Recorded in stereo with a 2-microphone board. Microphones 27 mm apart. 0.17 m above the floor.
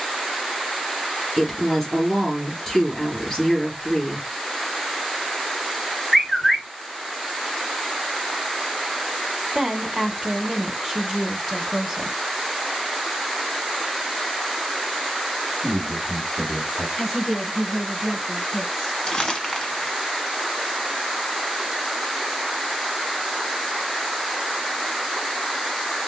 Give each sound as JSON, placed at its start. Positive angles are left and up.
{"t": 1.4, "sound": "a woman speaking", "side_deg": 15, "distance_m": 3.5}
{"t": 6.1, "sound": "a bird", "side_deg": 0, "distance_m": 1.1}
{"t": 9.6, "sound": "a woman speaking", "side_deg": -10, "distance_m": 1.0}
{"t": 15.6, "sound": "a man speaking", "side_deg": -5, "distance_m": 2.0}
{"t": 17.0, "sound": "a woman speaking", "side_deg": 5, "distance_m": 2.5}
{"t": 19.1, "sound": "crumpling", "side_deg": 25, "distance_m": 1.4}